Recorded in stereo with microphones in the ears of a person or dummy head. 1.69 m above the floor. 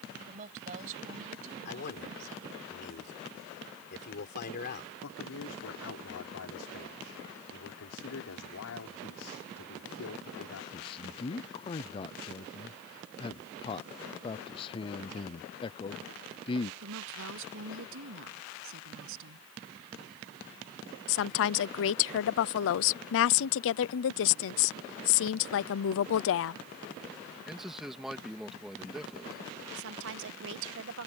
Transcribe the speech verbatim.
The motels were permitted to. I wonder, if you will find her out. Buccaneers were outlawed by the Spanish. They were considered as wild beasts to be killed without mercy. Indeed, cried Doc joyfully, and Tot clapped his hand and echoed, "Deep." The motels were permitted to now, said Winston. Sometimes a great herd of buffaloes, massing together in the distance, seemed like a movable dam. Instances might be multiplied indefinitely. Sometimes a great herd of buffaloes.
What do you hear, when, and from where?
0.3 s a woman speaking: 40° right (ahead or behind); by 2.6 s 45° right (ahead or behind)
1.6 s a man speaking: 55° left (ahead or behind)
5.0 s a man speaking: 75° left (ahead or behind)
10.7 s a man speaking: 30° left (ahead or behind)
16.8 s a woman speaking: 65° right (ahead or behind)
21.1 s a woman speaking: 70° left (ahead or behind)
27.5 s a man speaking: centre (ahead or behind)
29.8 s a woman speaking: 70° right (ahead or behind)